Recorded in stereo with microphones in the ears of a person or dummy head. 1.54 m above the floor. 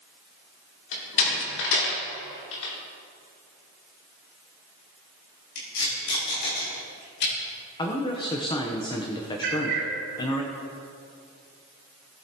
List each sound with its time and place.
0.9 s a door slam: 75° left (ahead or behind), 2.5 m
5.5 s tape being pulled: 65° left (ahead or behind), 4 m
7.8 s a man speaking: 30° left (ahead or behind), 0.8 m
9.4 s a cat meowing: 60° right (ahead or behind), 3 m